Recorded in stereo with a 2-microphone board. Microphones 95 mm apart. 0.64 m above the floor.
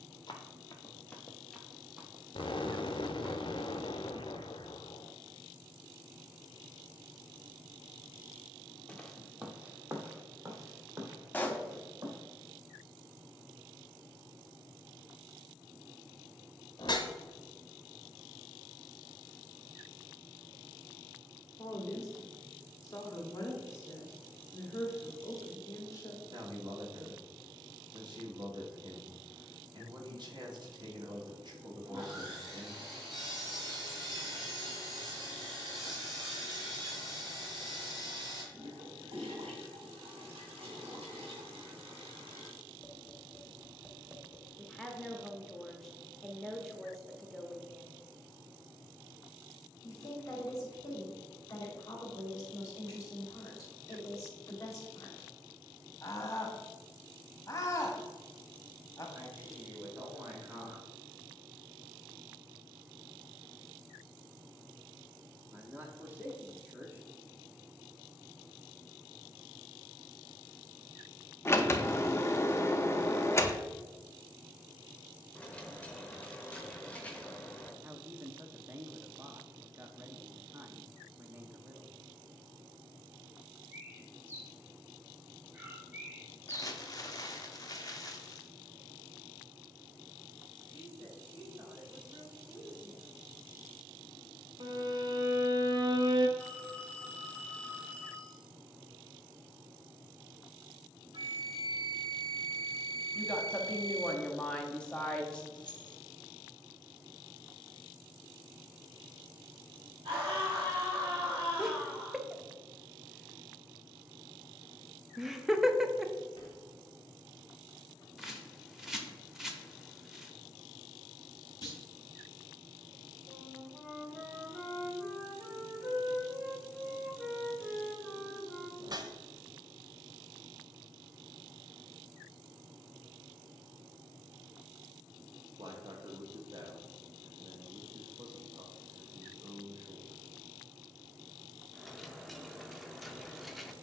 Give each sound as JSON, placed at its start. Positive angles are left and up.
{"t": 0.3, "sound": "running footsteps", "side_deg": 50, "distance_m": 0.9}
{"t": 2.4, "sound": "an explosion", "side_deg": 60, "distance_m": 0.5}
{"t": 8.9, "sound": "footsteps", "side_deg": 15, "distance_m": 0.7}
{"t": 11.3, "sound": "a pop", "side_deg": 15, "distance_m": 0.9}
{"t": 16.8, "sound": "a whoosh", "side_deg": 50, "distance_m": 0.8}
{"t": 21.6, "sound": "a woman speaking", "side_deg": 35, "distance_m": 1.5}
{"t": 26.3, "sound": "a man speaking", "side_deg": -50, "distance_m": 1.7}
{"t": 31.9, "sound": "sawing", "side_deg": -45, "distance_m": 2.0}
{"t": 38.5, "sound": "a toilet flushing", "side_deg": -80, "distance_m": 2.5}
{"t": 42.8, "sound": "tapping", "side_deg": -10, "distance_m": 0.8}
{"t": 44.6, "sound": "a woman speaking", "side_deg": 5, "distance_m": 0.8}
{"t": 49.8, "sound": "a woman speaking", "side_deg": 40, "distance_m": 2.0}
{"t": 56.0, "sound": "a scream", "side_deg": 35, "distance_m": 1.3}
{"t": 59.1, "sound": "a man speaking", "side_deg": -35, "distance_m": 2.5}
{"t": 65.5, "sound": "a man speaking", "side_deg": -20, "distance_m": 0.8}
{"t": 71.5, "sound": "a sliding door", "side_deg": 30, "distance_m": 0.5}
{"t": 75.3, "sound": "a dropped coin", "side_deg": 15, "distance_m": 0.8}
{"t": 77.8, "sound": "a man speaking", "side_deg": -20, "distance_m": 0.8}
{"t": 83.7, "sound": "a bird", "side_deg": -20, "distance_m": 1.2}
{"t": 86.5, "sound": "crumpling", "side_deg": 40, "distance_m": 0.8}
{"t": 90.7, "sound": "a woman speaking", "side_deg": -45, "distance_m": 3.0}
{"t": 94.6, "sound": "a violin", "side_deg": -45, "distance_m": 0.7}
{"t": 96.4, "sound": "a phone ringing", "side_deg": 15, "distance_m": 0.9}
{"t": 101.1, "sound": "a flute", "side_deg": -80, "distance_m": 1.0}
{"t": 103.2, "sound": "a woman speaking", "side_deg": 10, "distance_m": 1.1}
{"t": 105.5, "sound": "keys jangling", "side_deg": 50, "distance_m": 0.8}
{"t": 110.0, "sound": "a scream", "side_deg": -65, "distance_m": 2.5}
{"t": 111.6, "sound": "laughter", "side_deg": 0, "distance_m": 0.5}
{"t": 116.3, "sound": "a sliding door", "side_deg": 45, "distance_m": 1.9}
{"t": 118.2, "sound": "a bird", "side_deg": -5, "distance_m": 0.8}
{"t": 121.6, "sound": "a clunk", "side_deg": 40, "distance_m": 2.0}
{"t": 123.3, "sound": "a flute", "side_deg": 5, "distance_m": 1.8}
{"t": 128.8, "sound": "a whoosh", "side_deg": -45, "distance_m": 0.6}
{"t": 135.6, "sound": "a man speaking", "side_deg": -45, "distance_m": 0.8}
{"t": 141.7, "sound": "a dropped coin", "side_deg": 0, "distance_m": 0.6}